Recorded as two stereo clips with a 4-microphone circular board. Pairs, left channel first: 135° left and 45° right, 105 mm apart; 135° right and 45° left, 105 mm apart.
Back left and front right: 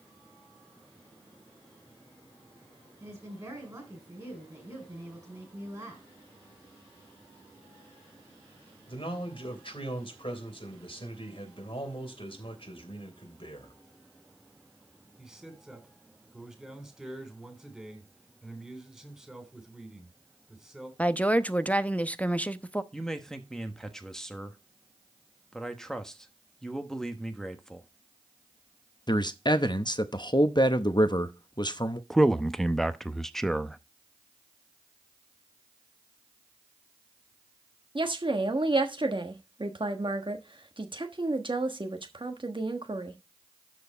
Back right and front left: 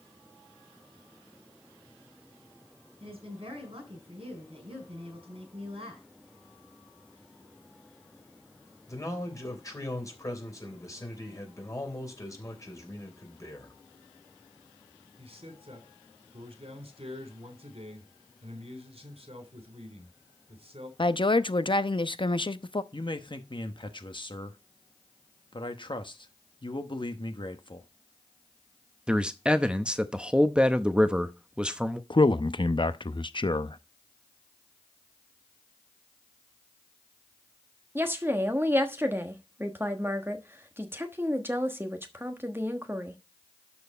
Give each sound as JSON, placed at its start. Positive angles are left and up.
{"t": 3.0, "sound": "a woman speaking", "azimuth_deg": 15, "distance_m": 6.0}
{"t": 8.9, "sound": "a man speaking", "azimuth_deg": 165, "distance_m": 3.0}
{"t": 15.2, "sound": "a man speaking", "azimuth_deg": 35, "distance_m": 3.5}
{"t": 21.0, "sound": "a woman speaking", "azimuth_deg": -150, "distance_m": 0.6}
{"t": 22.9, "sound": "a man speaking", "azimuth_deg": -140, "distance_m": 1.3}
{"t": 29.1, "sound": "a man speaking", "azimuth_deg": 120, "distance_m": 0.7}
{"t": 32.1, "sound": "a man speaking", "azimuth_deg": -140, "distance_m": 0.6}
{"t": 38.0, "sound": "a woman speaking", "azimuth_deg": -20, "distance_m": 1.2}